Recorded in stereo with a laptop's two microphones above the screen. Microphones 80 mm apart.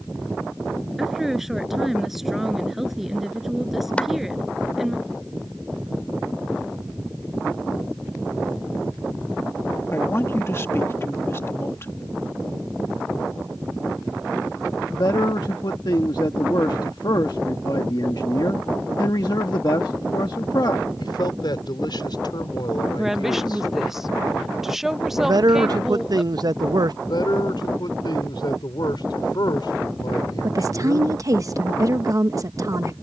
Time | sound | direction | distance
1.0 | a woman speaking | 5° right (ahead or behind) | ?
4.0 | a clap | 15° left (ahead or behind) | ?
9.9 | a man speaking | 35° left (ahead or behind) | ?
14.9 | a man speaking | 60° left (ahead or behind) | ?
21.0 | a man speaking | 65° left (ahead or behind) | ?
23.0 | a woman speaking | 5° right (ahead or behind) | ?
25.2 | a man speaking | 55° right (ahead or behind) | ?
27.0 | a man speaking | 70° left (ahead or behind) | ?
30.4 | a woman speaking | 45° right (ahead or behind) | ?